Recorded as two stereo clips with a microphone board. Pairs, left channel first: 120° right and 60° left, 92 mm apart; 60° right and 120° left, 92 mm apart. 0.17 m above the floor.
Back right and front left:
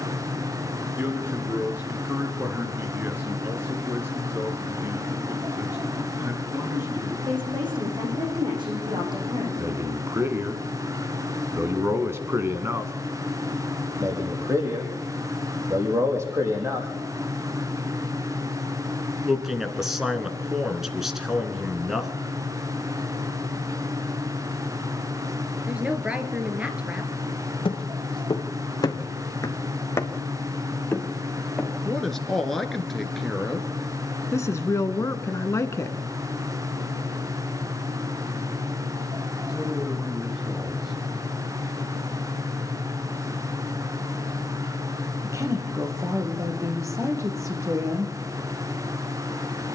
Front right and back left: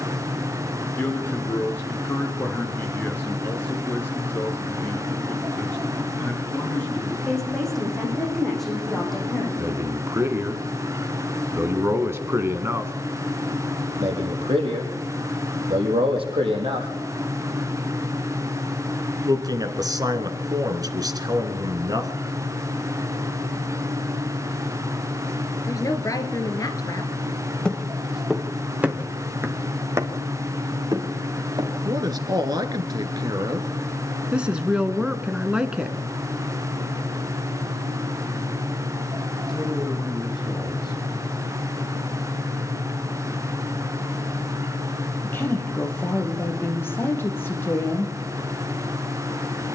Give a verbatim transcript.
The other two girls, encouraged by her enthusiasm, also placed themselves in the activities and had plunged into it. Please place in the center of connection with the optic nerve. Making it prettier, though your row is pretty enough. Making it prettier, though your row is pretty enough. Looking at the silent forms was telling him nothing. There's no bridegroom in that trap. One is all I can take care of. This is real work, and I like it. You cannot go far without being sighted, citoyen.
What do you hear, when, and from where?
0.9 s a man speaking: straight ahead, 2.5 m
7.3 s a woman speaking: 25° left, 9.5 m
9.6 s a man speaking: 90° left, 1.6 m
14.0 s a man speaking: 115° left, 6 m
19.2 s a man speaking: 145° left, 2 m
25.7 s a woman speaking: 15° right, 2.5 m
27.6 s footsteps: 140° right, 2 m; by 31.7 s 160° left, 3.5 m
31.9 s a man speaking: 155° left, 2.0 m
34.3 s a woman speaking: 165° right, 1.6 m
39.5 s a man speaking: 25° right, 8.5 m
45.2 s a woman speaking: 5° left, 4.5 m